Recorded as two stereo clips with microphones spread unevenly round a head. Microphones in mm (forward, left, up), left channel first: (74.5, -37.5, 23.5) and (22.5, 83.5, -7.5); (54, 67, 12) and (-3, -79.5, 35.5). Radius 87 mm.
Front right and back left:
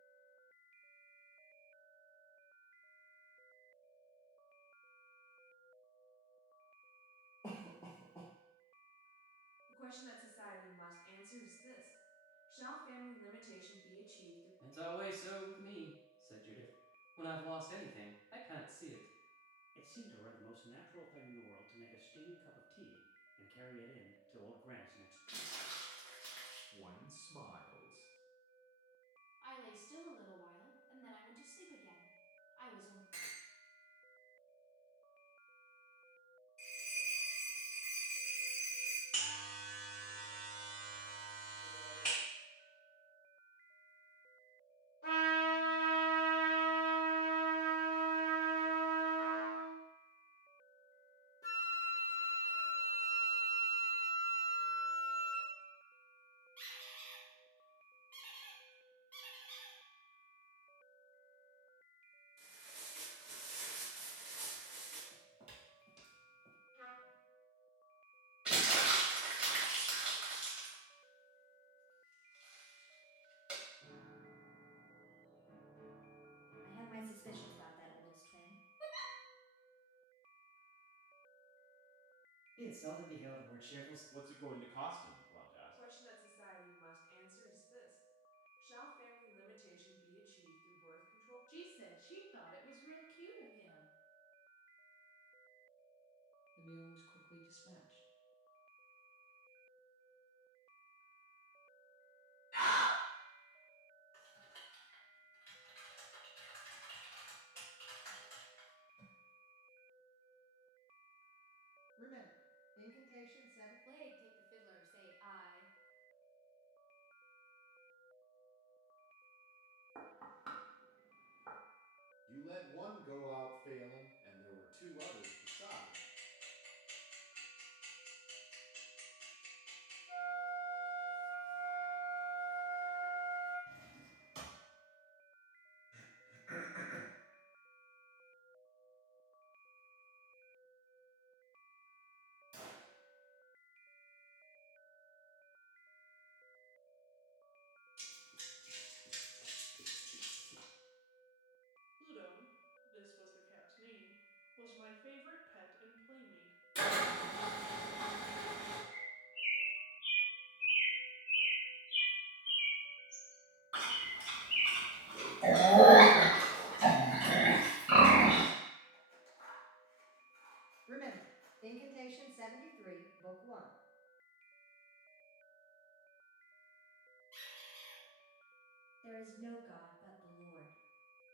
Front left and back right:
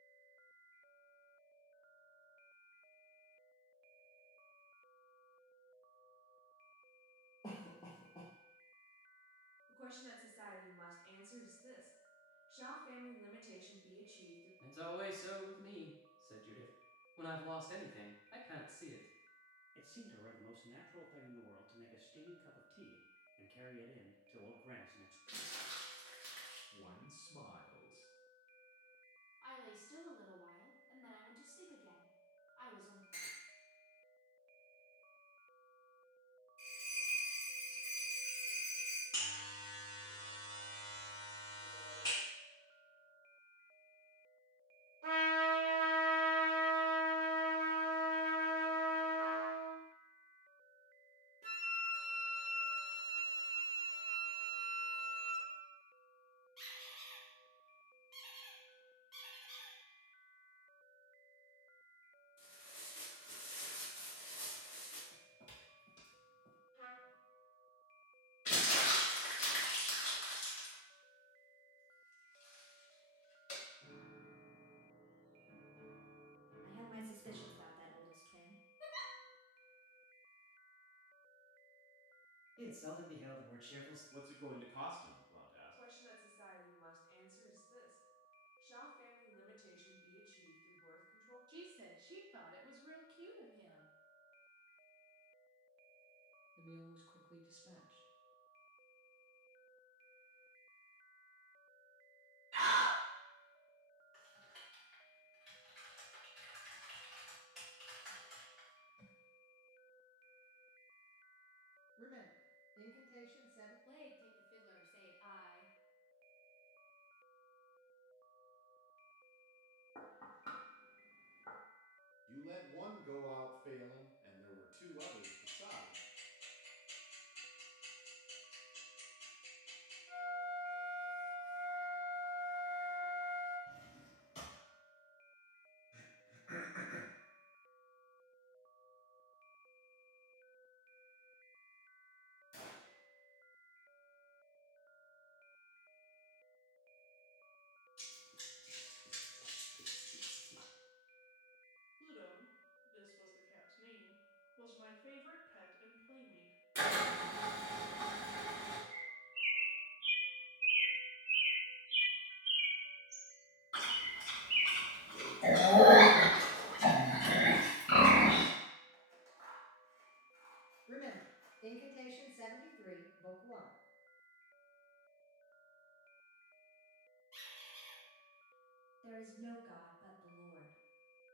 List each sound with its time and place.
7.4 s a cough: straight ahead, 0.6 m
9.7 s a woman speaking: 60° right, 1.0 m
14.6 s a woman speaking: straight ahead, 1.7 m
19.8 s a man speaking: 70° right, 0.8 m
25.3 s crumpling: 65° right, 0.9 m
26.7 s a man speaking: 30° left, 0.7 m
29.4 s a woman speaking: straight ahead, 1.7 m
33.1 s a clink: 10° right, 1.4 m
36.6 s a bell: 10° left, 1.5 m
39.1 s a buzzer: straight ahead, 1.4 m
45.0 s a trumpet: 80° right, 1.0 m
51.4 s a flute: 105° right, 0.5 m
56.6 s a squeak: 35° right, 0.7 m
62.4 s tearing paper: 10° left, 1.6 m
65.1 s footsteps: 25° left, 1.8 m; by 66.6 s 5° left, 2 m
66.7 s a trumpet: 25° left, 1.6 m
68.5 s crumpling: 25° left, 1.6 m
73.8 s a piano: 80° right, 0.9 m
76.6 s a woman speaking: 120° right, 0.5 m
78.8 s a giggle: 30° left, 1.5 m
82.6 s a man speaking: 25° right, 1.1 m
84.1 s a man speaking: 100° right, 0.9 m
85.7 s a woman speaking: 5° left, 1.5 m
91.5 s a woman speaking: 50° right, 0.8 m
96.6 s a woman speaking: 30° right, 0.8 m
102.5 s a scream: 60° right, 0.9 m
104.1 s typing on a keyboard: 35° right, 1.4 m
112.0 s a woman speaking: 60° right, 0.5 m
113.8 s a woman speaking: 50° left, 0.6 m
120.0 s knocking: straight ahead, 0.8 m
122.3 s a man speaking: 100° right, 0.8 m
125.0 s ticking: 10° left, 1.2 m
130.1 s a flute: straight behind, 0.9 m
133.7 s a drawer: 105° left, 0.9 m
135.9 s throat clearing: 5° left, 1.9 m
142.5 s a gunshot: 55° left, 1.0 m
148.0 s running footsteps: 30° left, 2.0 m; by 150.7 s 90° right, 1.9 m
152.0 s a woman speaking: 85° left, 0.7 m
156.8 s a drill: 45° right, 1.1 m
158.9 s a bird: 70° right, 0.9 m
163.7 s chewing: 30° left, 1.3 m
168.9 s scissors: 45° right, 0.7 m
170.9 s a woman speaking: 25° left, 1.0 m
177.3 s a squeak: 10° right, 1.2 m
179.0 s a woman speaking: 100° right, 0.9 m